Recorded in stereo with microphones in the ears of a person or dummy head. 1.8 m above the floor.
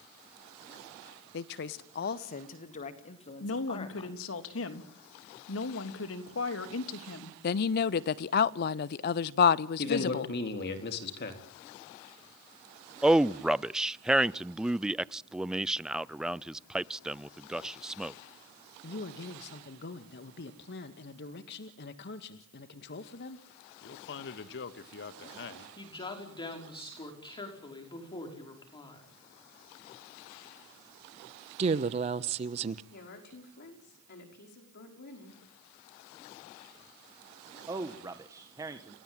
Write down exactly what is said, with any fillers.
They traced all sin to the direct influence no of No one could insult him. No one could inquire into him. Then he noted that the outline of the other's body was he visible. He then looked meaningly at Missus Peck. Oh, rubbish. Harrington blew the exclamation out around his pipe stem with a gush of smoke. You are getting something going that will be a plan and a direction and a conscience and a control for them? You'll find it a joke if you have to hang. He jotted down the score carefully before he replied. Dear little Elsie was in... Here are two flints and a piece of burnt linen. Oh, rubbish. Harrington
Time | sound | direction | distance
1.3 | a man speaking | 55° left (ahead or behind) | 1.1 m
3.4 | a woman speaking | 80° left | 3 m
7.4 | a woman speaking | 55° left (ahead or behind) | 1.1 m
9.8 | a man speaking | 55° left (ahead or behind) | 4 m
13.0 | a man speaking | 5° right (ahead or behind) | 0.6 m
18.8 | a man speaking | 60° left (ahead or behind) | 2.0 m
23.8 | a man speaking | 65° left (ahead or behind) | 1.8 m
25.8 | a woman speaking | 30° left (ahead or behind) | 5.5 m
31.6 | a woman speaking | 35° right (ahead or behind) | 1.1 m
32.9 | a woman speaking | 60° left (ahead or behind) | 5.5 m
37.7 | a man speaking | 20° right (ahead or behind) | 1.6 m